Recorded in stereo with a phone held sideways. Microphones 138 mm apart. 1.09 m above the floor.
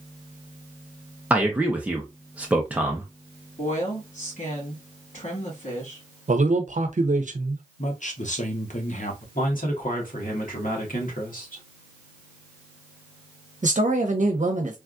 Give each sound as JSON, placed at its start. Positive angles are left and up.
{"t": 1.3, "sound": "a man speaking", "side_deg": -10, "distance_m": 0.6}
{"t": 3.6, "sound": "a woman speaking", "side_deg": 70, "distance_m": 1.8}
{"t": 6.3, "sound": "a man speaking", "side_deg": -65, "distance_m": 0.6}
{"t": 7.8, "sound": "a man speaking", "side_deg": 65, "distance_m": 0.8}
{"t": 9.3, "sound": "a man speaking", "side_deg": 80, "distance_m": 1.3}
{"t": 13.6, "sound": "a woman speaking", "side_deg": -65, "distance_m": 0.8}